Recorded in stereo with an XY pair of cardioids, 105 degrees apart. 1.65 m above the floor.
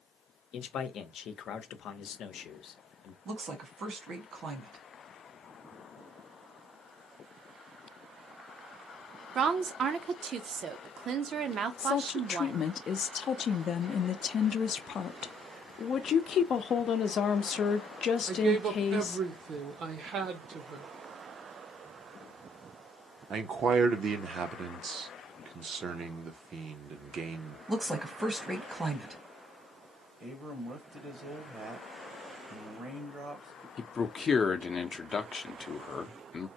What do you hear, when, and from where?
0.5 s a man speaking: 65° left, 0.7 m
3.2 s a woman speaking: 65° right, 1.4 m
9.3 s a woman speaking: 60° right, 0.7 m
11.8 s a woman speaking: 50° left, 0.5 m
15.8 s a woman speaking: 55° left, 0.6 m
18.3 s a woman speaking: 65° right, 0.9 m
23.3 s a man speaking: 55° right, 0.7 m
27.7 s a woman speaking: 30° right, 0.9 m
30.2 s a man speaking: 60° right, 1.1 m
33.8 s a man speaking: 40° left, 0.7 m